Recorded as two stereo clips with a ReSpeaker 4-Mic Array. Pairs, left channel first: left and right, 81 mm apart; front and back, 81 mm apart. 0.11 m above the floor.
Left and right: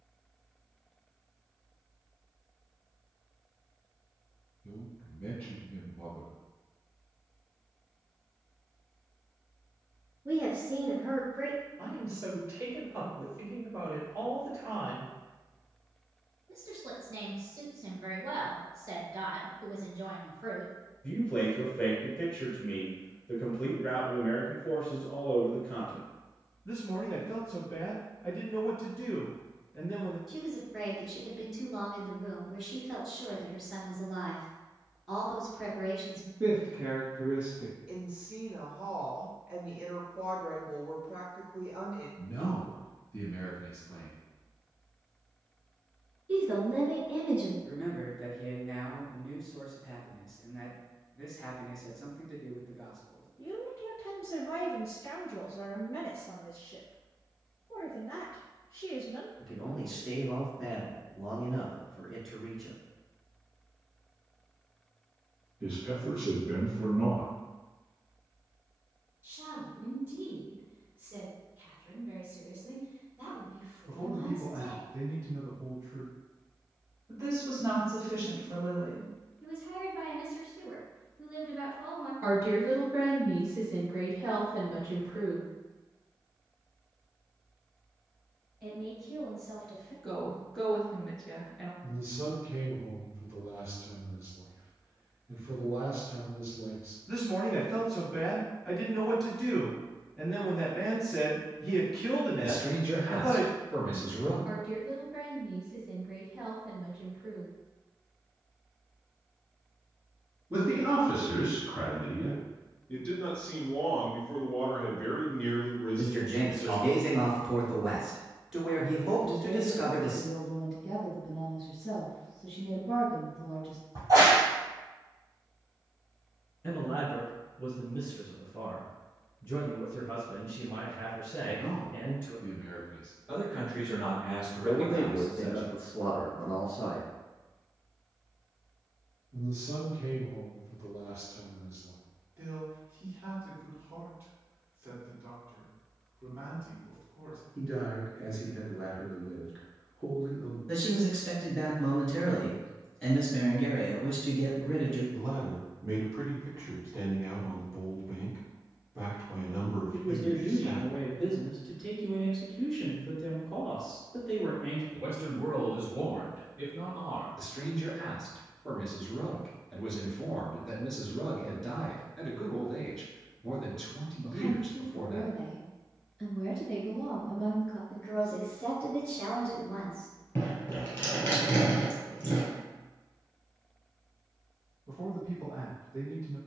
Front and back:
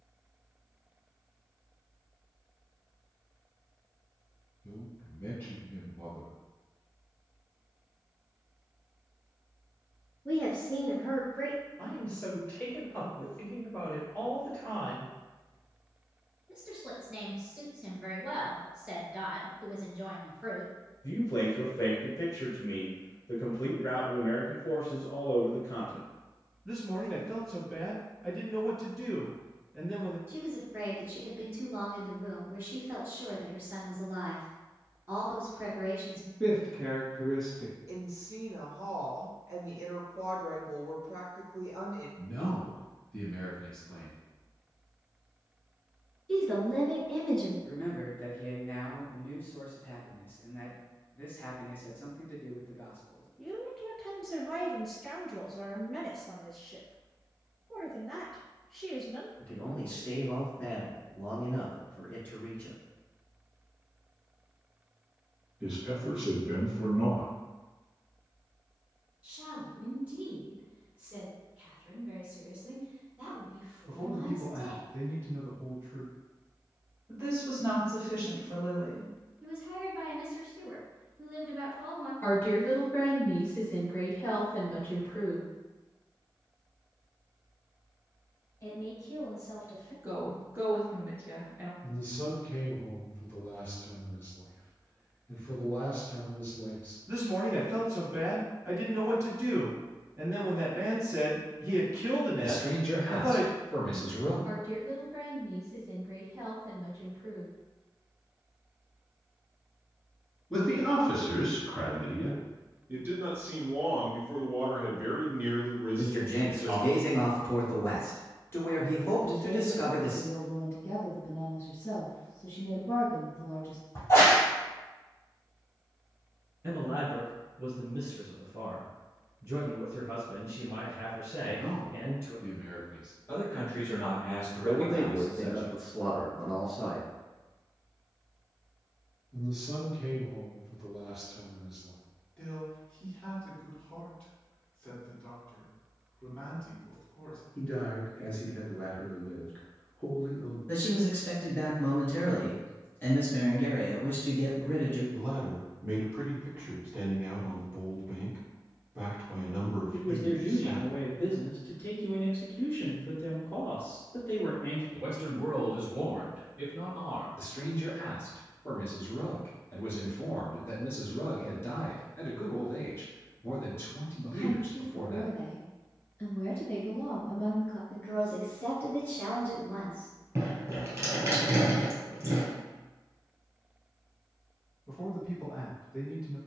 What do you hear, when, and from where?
4.6 s a man speaking: 30° left, 1.8 m
10.2 s a woman speaking: 65° right, 1.4 m
11.8 s a woman speaking: 65° right, 1.8 m
16.5 s a woman speaking: 110° right, 1.6 m
21.0 s a man speaking: 20° left, 1.4 m
26.6 s a man speaking: 90° left, 1.5 m
30.3 s a woman speaking: 175° right, 1.6 m
36.4 s a man speaking: 85° right, 1.5 m
37.9 s a woman speaking: 160° right, 1.7 m
42.2 s a man speaking: 70° left, 1.6 m
46.3 s a woman speaking: 70° right, 1.1 m
47.6 s a man speaking: 5° left, 1.1 m
53.4 s a woman speaking: 85° left, 1.3 m
59.4 s a man speaking: straight ahead, 1.4 m
65.6 s a man speaking: 115° right, 1.2 m
69.2 s a woman speaking: 125° right, 1.9 m
73.9 s a man speaking: 130° right, 2.0 m
77.1 s a woman speaking: 130° right, 1.8 m
79.4 s a woman speaking: 140° right, 1.2 m
82.2 s a woman speaking: 50° right, 2.0 m
88.6 s a woman speaking: 5° left, 1.6 m
90.0 s a woman speaking: 170° left, 1.2 m
91.8 s a man speaking: 55° right, 1.6 m
97.1 s a man speaking: 175° left, 1.7 m
102.4 s a man speaking: 70° right, 1.6 m
104.5 s a woman speaking: 165° right, 1.6 m
110.5 s a man speaking: 80° right, 1.8 m
112.9 s a man speaking: 150° left, 1.2 m
116.0 s a man speaking: 15° right, 1.4 m
119.2 s a woman speaking: straight ahead, 2.0 m
124.0 s a crack: 55° right, 1.8 m
126.6 s a man speaking: 140° left, 1.7 m
131.4 s a man speaking: 125° left, 1.1 m
133.3 s a man speaking: 20° right, 1.5 m
134.7 s a man speaking: 90° left, 1.3 m
139.3 s a man speaking: 100° right, 1.4 m
142.4 s a man speaking: 65° right, 1.9 m
147.6 s a man speaking: 20° right, 1.4 m
150.7 s a man speaking: 25° left, 1.6 m
155.1 s a man speaking: 125° right, 1.7 m
159.9 s a man speaking: 5° right, 1.5 m
164.9 s a man speaking: 125° right, 2.0 m
167.4 s a man speaking: 10° left, 1.2 m
174.2 s a woman speaking: 15° left, 1.8 m
177.9 s a woman speaking: 40° left, 1.5 m
180.3 s dripping: 140° left, 1.6 m
184.9 s a man speaking: 100° right, 1.8 m